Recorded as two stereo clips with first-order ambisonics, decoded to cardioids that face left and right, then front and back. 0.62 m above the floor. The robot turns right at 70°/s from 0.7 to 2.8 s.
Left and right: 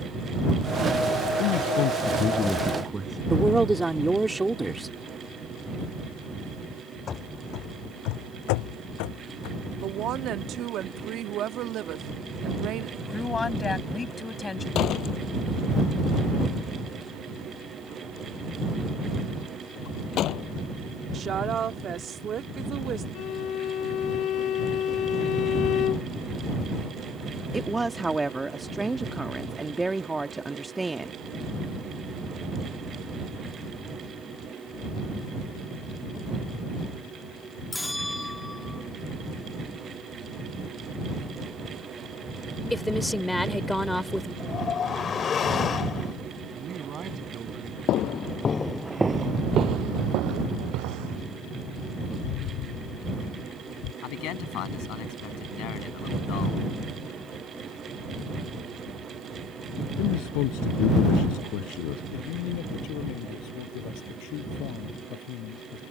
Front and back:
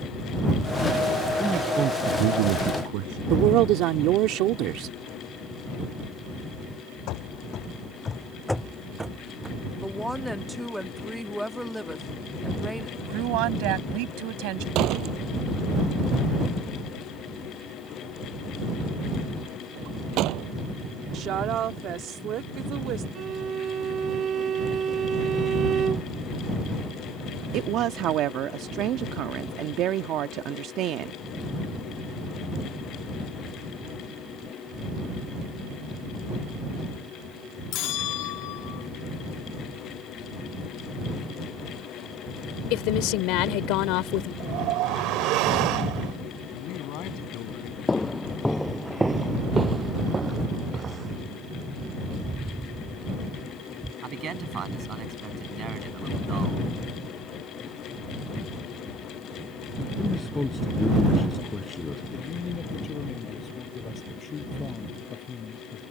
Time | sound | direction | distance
1.4 | a man speaking | 90° left | ?
3.3 | a man speaking | 170° right | ?
7.1 | running footsteps | 30° left | ?
9.8 | a woman speaking | 90° right | ?
13.0 | a woman speaking | 165° left | ?
14.8 | a door slam | 140° left | ?
21.1 | a woman speaking | 145° right | ?
23.1 | a violin | 125° left | ?
27.5 | a woman speaking | 170° right | ?
37.7 | a bell | 10° left | ?
42.7 | a woman speaking | 5° left | ?
44.4 | a whoosh | 150° left | ?
46.5 | a man speaking | 30° right | ?
47.9 | footsteps | 75° left | ?
52.2 | an explosion | 95° left | ?
54.0 | a man speaking | 120° left | ?
60.0 | a man speaking | 80° left | ?
62.1 | a man speaking | 65° left | ?